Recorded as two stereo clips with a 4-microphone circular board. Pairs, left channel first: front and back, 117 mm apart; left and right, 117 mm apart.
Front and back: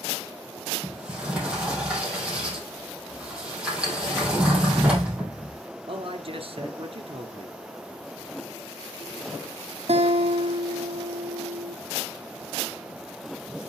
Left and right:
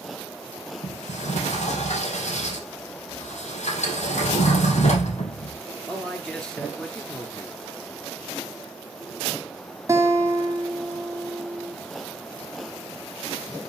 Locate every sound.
0.8 s a sliding door: 100° left, 3.5 m
5.9 s a man speaking: 170° left, 1.7 m
9.9 s a guitar: 155° right, 0.8 m